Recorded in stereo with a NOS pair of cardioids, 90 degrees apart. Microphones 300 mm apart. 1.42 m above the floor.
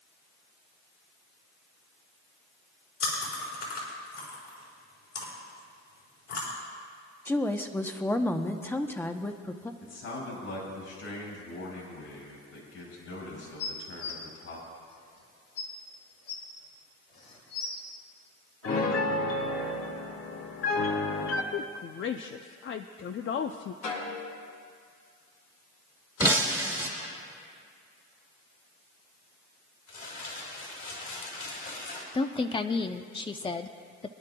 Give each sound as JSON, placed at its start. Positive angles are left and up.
{"t": 3.0, "sound": "chewing", "azimuth_deg": 60, "distance_m": 5.5}
{"t": 7.3, "sound": "a woman speaking", "azimuth_deg": 5, "distance_m": 0.8}
{"t": 9.8, "sound": "a man speaking", "azimuth_deg": 50, "distance_m": 5.5}
{"t": 13.6, "sound": "dishes clattering", "azimuth_deg": 60, "distance_m": 3.5}
{"t": 18.6, "sound": "a piano", "azimuth_deg": 50, "distance_m": 1.4}
{"t": 21.5, "sound": "a woman speaking", "azimuth_deg": 40, "distance_m": 0.5}
{"t": 23.8, "sound": "a snare drum", "azimuth_deg": 60, "distance_m": 3.5}
{"t": 26.2, "sound": "breaking glass", "azimuth_deg": -10, "distance_m": 1.6}
{"t": 29.9, "sound": "crumpling", "azimuth_deg": 50, "distance_m": 4.0}
{"t": 32.1, "sound": "a woman speaking", "azimuth_deg": 15, "distance_m": 0.5}